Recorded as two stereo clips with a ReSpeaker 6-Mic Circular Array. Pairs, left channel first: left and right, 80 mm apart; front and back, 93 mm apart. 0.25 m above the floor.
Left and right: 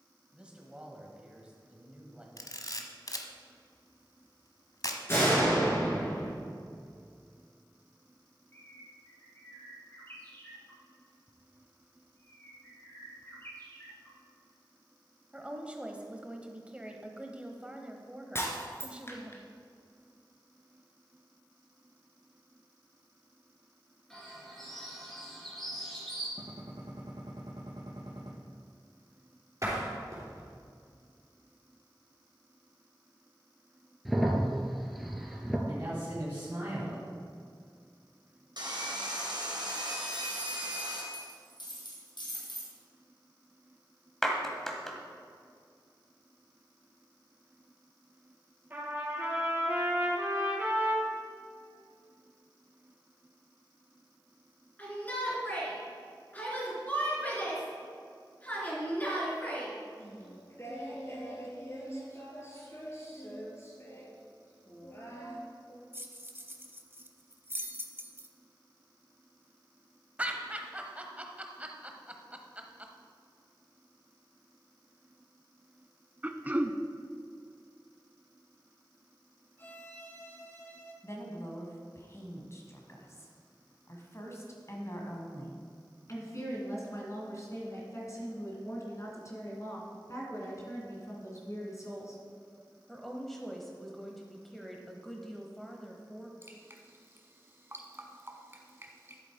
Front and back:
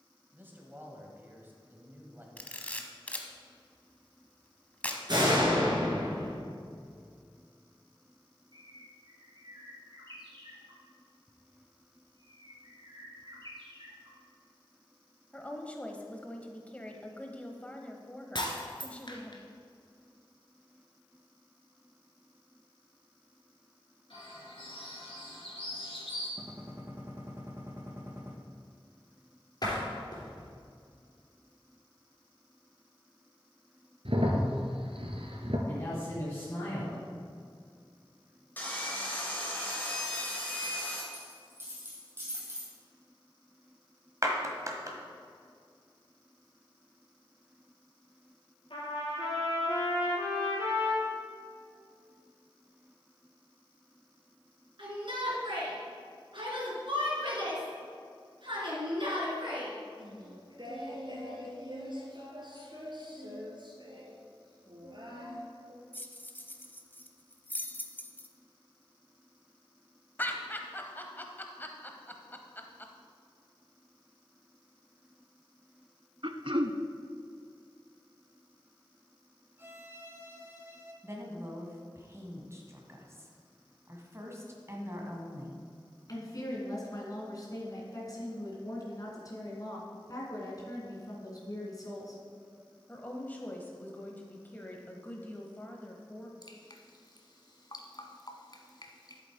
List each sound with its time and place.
0.3 s a man speaking: 150° right, 1.5 m
2.4 s a camera shutter: 70° left, 0.9 m
5.1 s a door slam: 145° left, 3 m
8.5 s a bird: 150° left, 2.5 m
15.3 s a woman speaking: 45° right, 1.0 m
18.4 s breaking glass: 35° left, 1.3 m
24.1 s a bird: 5° left, 3 m
26.4 s a gunshot: 115° right, 2 m
29.6 s a door slam: 40° right, 3.5 m
34.0 s a crack: straight behind, 1.3 m
35.7 s a woman speaking: 40° right, 2 m
38.6 s sawing: 70° right, 3 m
41.1 s a dropped coin: 115° left, 3.5 m
44.2 s a clap: 175° left, 1.2 m
48.7 s a trumpet: 25° right, 3 m
54.8 s a shout: 160° left, 3.5 m
60.0 s singing: 145° left, 1.8 m
65.9 s keys jangling: 50° right, 0.7 m
70.2 s laughter: 40° right, 1.0 m
76.2 s throat clearing: 155° right, 0.6 m
79.6 s a violin: 135° left, 1.4 m
81.0 s a woman speaking: 130° left, 1.8 m
86.1 s a woman speaking: 45° left, 2.5 m
92.9 s a woman speaking: 10° left, 1.0 m
96.4 s dripping: 30° right, 1.1 m